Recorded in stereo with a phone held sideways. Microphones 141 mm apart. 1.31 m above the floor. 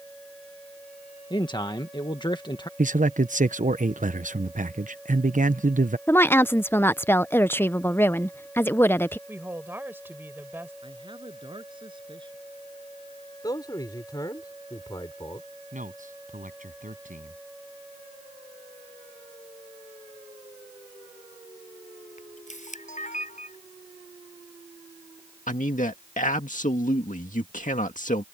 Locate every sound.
1.3 s a man speaking: 35° left (ahead or behind)
2.8 s a man speaking: 65° right (ahead or behind)
6.1 s a woman speaking: 15° left (ahead or behind)
9.3 s a woman speaking: 15° right (ahead or behind)
10.8 s a man speaking: 35° right (ahead or behind)
13.4 s a man speaking: 30° left (ahead or behind)
15.7 s a man speaking: 70° right (ahead or behind)
22.2 s a camera shutter: 60° left (ahead or behind)
25.5 s a man speaking: 65° left (ahead or behind)